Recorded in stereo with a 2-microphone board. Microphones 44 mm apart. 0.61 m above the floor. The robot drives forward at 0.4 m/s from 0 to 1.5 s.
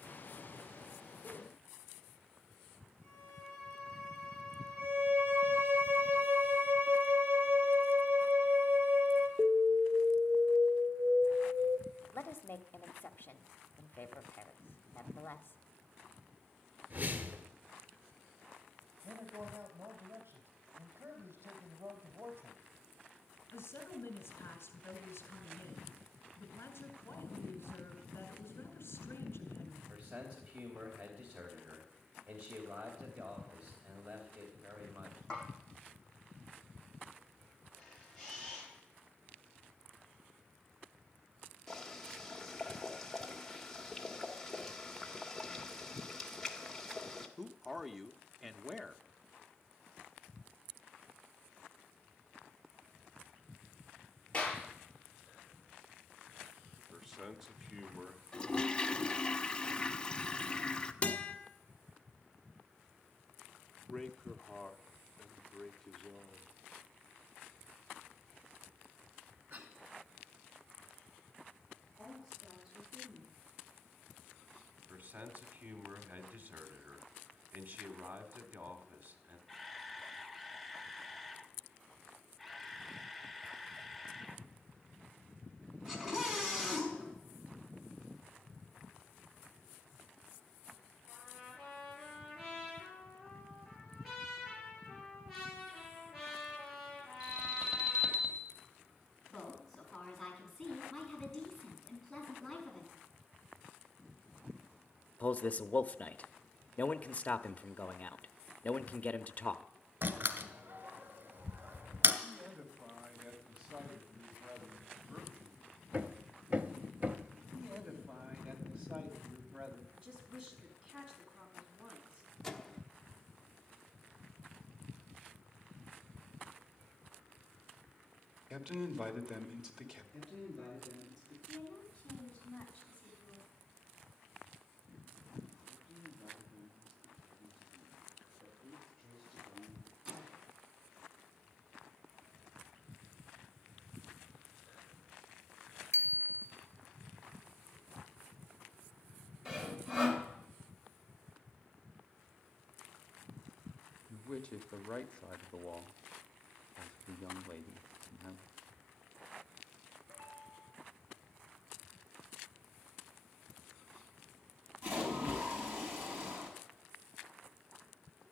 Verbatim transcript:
Let us make an exception in favor of parrots, nevertheless. Men are going out in all directions, and Kirby's taking the road towards him. As several minutes passed without his coming in, the planter quietly observed that it was rather strange of him. Her sense of humor had deserted her, and she arrived at the office and left it very much. Who are you and where? Her sense of humor. Break her heart and break his own. All starts within you. Her sense of humor had deserted her, and she arrived at the office and Suppose this a wolf night. No one can stop him from going out. No one can get him to talk. Edified at the sight of his brother's virtue. Be edified at the sight of your brother. Just wish you could catch the croppers once. Captain invited them into the cabin. Captain invited them into the cabin. They haven't changed much. Which is the right side of the wall? Asked the young lady. No.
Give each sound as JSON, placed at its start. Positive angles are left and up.
{"t": 3.0, "sound": "a violin", "side_deg": 5, "distance_m": 6.5}
{"t": 4.8, "sound": "a violin", "side_deg": -65, "distance_m": 2.5}
{"t": 9.4, "sound": "an alarm", "side_deg": -25, "distance_m": 1.3}
{"t": 12.1, "sound": "a woman speaking", "side_deg": 55, "distance_m": 1.0}
{"t": 16.9, "sound": "a whoosh", "side_deg": -50, "distance_m": 1.8}
{"t": 19.0, "sound": "a man speaking", "side_deg": -65, "distance_m": 3.5}
{"t": 23.5, "sound": "a woman speaking", "side_deg": 65, "distance_m": 3.5}
{"t": 29.9, "sound": "a man speaking", "side_deg": -35, "distance_m": 3.0}
{"t": 35.3, "sound": "a snare drum", "side_deg": 10, "distance_m": 8.0}
{"t": 37.8, "sound": "a camera shutter", "side_deg": -5, "distance_m": 9.5}
{"t": 41.7, "sound": "boiling", "side_deg": 5, "distance_m": 1.9}
{"t": 47.4, "sound": "a man speaking", "side_deg": -5, "distance_m": 0.7}
{"t": 54.3, "sound": "a clap", "side_deg": 20, "distance_m": 9.0}
{"t": 56.9, "sound": "a man speaking", "side_deg": -10, "distance_m": 1.5}
{"t": 58.3, "sound": "a toilet flushing", "side_deg": 20, "distance_m": 1.0}
{"t": 61.0, "sound": "a guitar", "side_deg": 30, "distance_m": 1.8}
{"t": 63.9, "sound": "a man speaking", "side_deg": 5, "distance_m": 1.1}
{"t": 69.5, "sound": "a cough", "side_deg": -55, "distance_m": 3.5}
{"t": 72.0, "sound": "a woman speaking", "side_deg": -20, "distance_m": 10.0}
{"t": 74.9, "sound": "a man speaking", "side_deg": -55, "distance_m": 2.0}
{"t": 79.5, "sound": "a camera shutter", "side_deg": 0, "distance_m": 1.0}
{"t": 85.8, "sound": "a scream", "side_deg": -10, "distance_m": 5.0}
{"t": 91.1, "sound": "a trumpet", "side_deg": -5, "distance_m": 10.0}
{"t": 97.2, "sound": "an alarm", "side_deg": -30, "distance_m": 2.5}
{"t": 99.3, "sound": "a woman speaking", "side_deg": 0, "distance_m": 5.5}
{"t": 105.2, "sound": "a man speaking", "side_deg": 35, "distance_m": 0.8}
{"t": 110.0, "sound": "a door slam", "side_deg": -60, "distance_m": 1.8}
{"t": 112.2, "sound": "a man speaking", "side_deg": -25, "distance_m": 3.5}
{"t": 115.9, "sound": "hammering", "side_deg": -40, "distance_m": 0.7}
{"t": 117.5, "sound": "a man speaking", "side_deg": -30, "distance_m": 3.0}
{"t": 119.9, "sound": "a woman speaking", "side_deg": -25, "distance_m": 5.0}
{"t": 122.4, "sound": "a microwave", "side_deg": 10, "distance_m": 1.0}
{"t": 128.5, "sound": "a man speaking", "side_deg": -20, "distance_m": 2.0}
{"t": 130.1, "sound": "a man speaking", "side_deg": 0, "distance_m": 8.0}
{"t": 131.5, "sound": "a woman speaking", "side_deg": 25, "distance_m": 4.0}
{"t": 135.7, "sound": "a man speaking", "side_deg": -10, "distance_m": 9.0}
{"t": 140.1, "sound": "a microwave", "side_deg": -25, "distance_m": 4.0}
{"t": 145.9, "sound": "a bicycle bell", "side_deg": 75, "distance_m": 2.5}
{"t": 149.4, "sound": "sawing", "side_deg": -15, "distance_m": 2.5}
{"t": 154.1, "sound": "a man speaking", "side_deg": 25, "distance_m": 0.7}
{"t": 160.1, "sound": "a ringtone", "side_deg": -70, "distance_m": 2.5}
{"t": 164.8, "sound": "a splash", "side_deg": -45, "distance_m": 5.5}